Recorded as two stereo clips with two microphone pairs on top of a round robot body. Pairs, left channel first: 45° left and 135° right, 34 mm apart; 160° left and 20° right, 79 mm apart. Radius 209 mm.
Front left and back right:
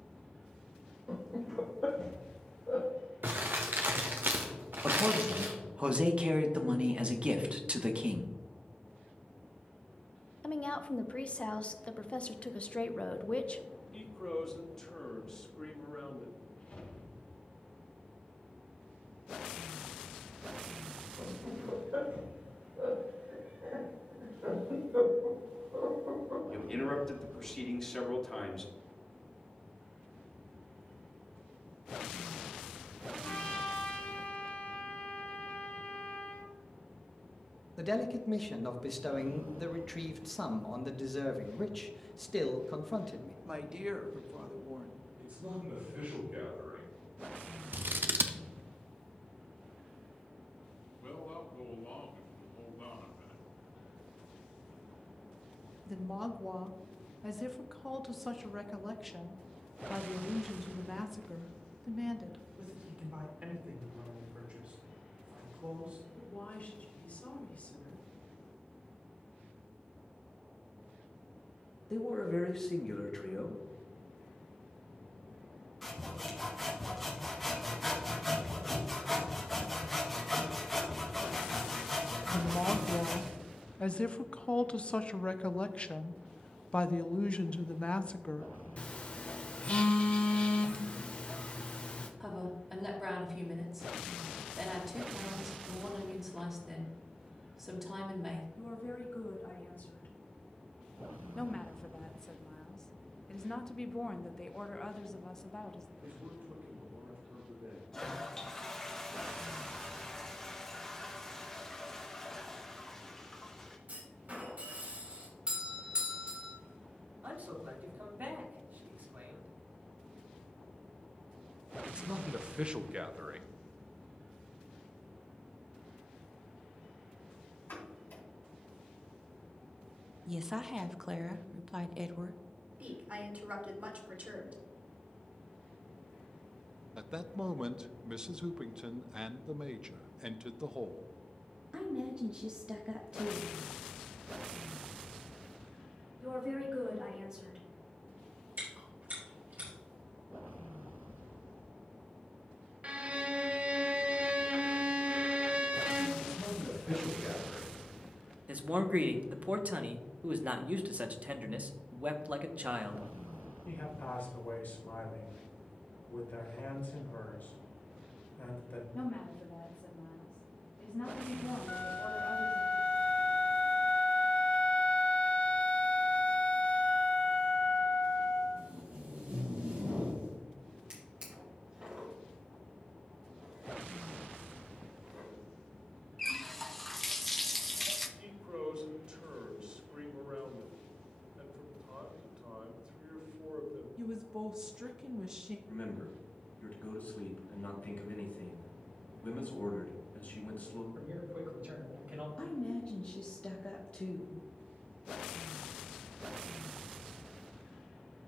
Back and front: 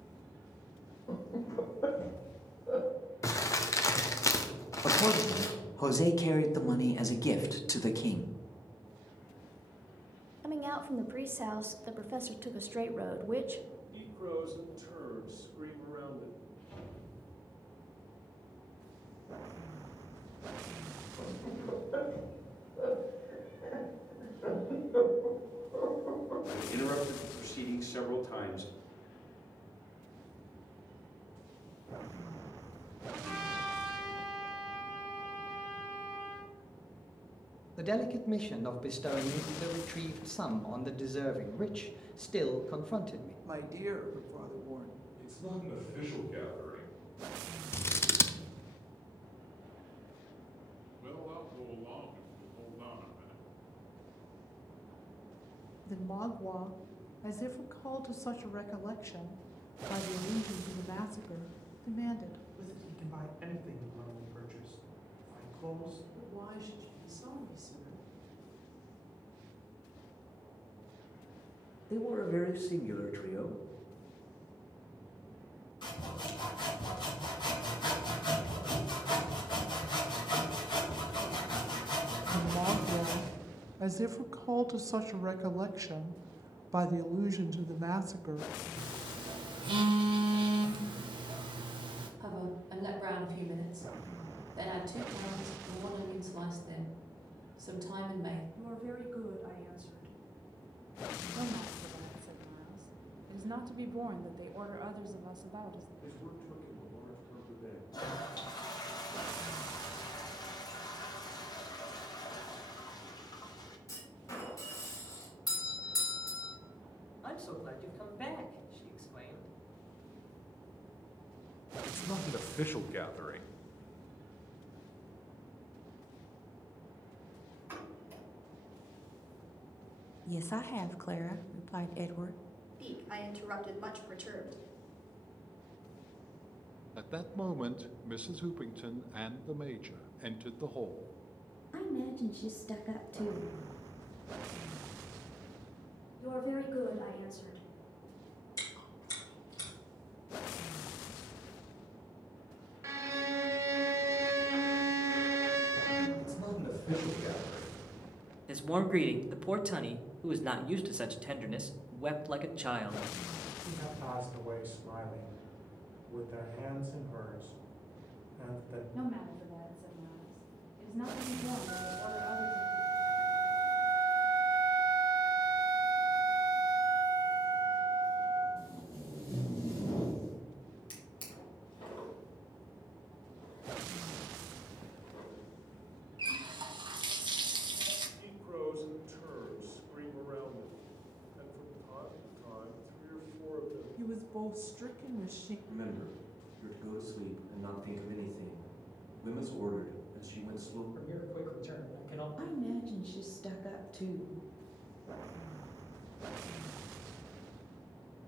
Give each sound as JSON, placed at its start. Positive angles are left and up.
{"t": 1.1, "sound": "laughter", "azimuth_deg": 160, "distance_m": 1.1}
{"t": 3.2, "sound": "crumpling", "azimuth_deg": -150, "distance_m": 0.5}
{"t": 4.8, "sound": "a man speaking", "azimuth_deg": 180, "distance_m": 1.2}
{"t": 10.4, "sound": "a woman speaking", "azimuth_deg": 35, "distance_m": 0.9}
{"t": 13.9, "sound": "a man speaking", "azimuth_deg": -20, "distance_m": 1.5}
{"t": 16.6, "sound": "a whoosh", "azimuth_deg": 90, "distance_m": 2.5}
{"t": 21.2, "sound": "laughter", "azimuth_deg": -135, "distance_m": 3.0}
{"t": 26.5, "sound": "a man speaking", "azimuth_deg": 120, "distance_m": 2.0}
{"t": 33.1, "sound": "a trumpet", "azimuth_deg": 65, "distance_m": 2.0}
{"t": 37.8, "sound": "a man speaking", "azimuth_deg": 125, "distance_m": 1.0}
{"t": 43.5, "sound": "a woman speaking", "azimuth_deg": -65, "distance_m": 1.2}
{"t": 45.2, "sound": "a man speaking", "azimuth_deg": -110, "distance_m": 3.0}
{"t": 47.7, "sound": "scissors", "azimuth_deg": -145, "distance_m": 0.6}
{"t": 51.0, "sound": "a man speaking", "azimuth_deg": 45, "distance_m": 1.6}
{"t": 55.9, "sound": "a woman speaking", "azimuth_deg": 140, "distance_m": 1.0}
{"t": 62.6, "sound": "a man speaking", "azimuth_deg": -100, "distance_m": 1.9}
{"t": 66.2, "sound": "a woman speaking", "azimuth_deg": 15, "distance_m": 3.0}
{"t": 71.9, "sound": "a man speaking", "azimuth_deg": 120, "distance_m": 1.0}
{"t": 75.8, "sound": "sawing", "azimuth_deg": 130, "distance_m": 1.1}
{"t": 82.3, "sound": "a woman speaking", "azimuth_deg": 10, "distance_m": 0.7}
{"t": 88.8, "sound": "a phone buzzing", "azimuth_deg": -5, "distance_m": 0.8}
{"t": 92.2, "sound": "a woman speaking", "azimuth_deg": -55, "distance_m": 1.8}
{"t": 98.5, "sound": "a woman speaking", "azimuth_deg": 55, "distance_m": 3.5}
{"t": 101.3, "sound": "a woman speaking", "azimuth_deg": -20, "distance_m": 1.0}
{"t": 106.0, "sound": "a man speaking", "azimuth_deg": -140, "distance_m": 3.0}
{"t": 107.9, "sound": "a toilet flushing", "azimuth_deg": 125, "distance_m": 0.8}
{"t": 113.9, "sound": "a clunk", "azimuth_deg": -160, "distance_m": 4.0}
{"t": 115.5, "sound": "a doorbell", "azimuth_deg": 170, "distance_m": 2.0}
{"t": 117.2, "sound": "a man speaking", "azimuth_deg": -135, "distance_m": 2.0}
{"t": 121.8, "sound": "a man speaking", "azimuth_deg": -170, "distance_m": 0.8}
{"t": 127.7, "sound": "a pop", "azimuth_deg": 40, "distance_m": 2.5}
{"t": 130.3, "sound": "a woman speaking", "azimuth_deg": 155, "distance_m": 0.7}
{"t": 132.8, "sound": "a woman speaking", "azimuth_deg": -100, "distance_m": 2.5}
{"t": 137.0, "sound": "a man speaking", "azimuth_deg": -95, "distance_m": 0.7}
{"t": 141.7, "sound": "a woman speaking", "azimuth_deg": -175, "distance_m": 1.1}
{"t": 146.2, "sound": "a woman speaking", "azimuth_deg": 165, "distance_m": 3.0}
{"t": 148.6, "sound": "chewing", "azimuth_deg": -160, "distance_m": 3.5}
{"t": 152.8, "sound": "a violin", "azimuth_deg": -80, "distance_m": 0.5}
{"t": 156.2, "sound": "a man speaking", "azimuth_deg": 135, "distance_m": 3.5}
{"t": 158.5, "sound": "a man speaking", "azimuth_deg": -100, "distance_m": 1.1}
{"t": 163.7, "sound": "a man speaking", "azimuth_deg": 45, "distance_m": 3.5}
{"t": 168.9, "sound": "a woman speaking", "azimuth_deg": 60, "distance_m": 1.8}
{"t": 171.7, "sound": "a flute", "azimuth_deg": 15, "distance_m": 1.1}
{"t": 178.6, "sound": "tape being pulled", "azimuth_deg": -160, "distance_m": 3.0}
{"t": 180.9, "sound": "a drawer", "azimuth_deg": 170, "distance_m": 2.0}
{"t": 186.2, "sound": "a running tap", "azimuth_deg": -35, "distance_m": 0.9}
{"t": 188.2, "sound": "a man speaking", "azimuth_deg": -75, "distance_m": 2.5}
{"t": 194.0, "sound": "a woman speaking", "azimuth_deg": -75, "distance_m": 1.1}
{"t": 195.7, "sound": "a man speaking", "azimuth_deg": 20, "distance_m": 4.0}
{"t": 200.9, "sound": "a man speaking", "azimuth_deg": -170, "distance_m": 3.0}
{"t": 202.4, "sound": "a woman speaking", "azimuth_deg": 95, "distance_m": 1.3}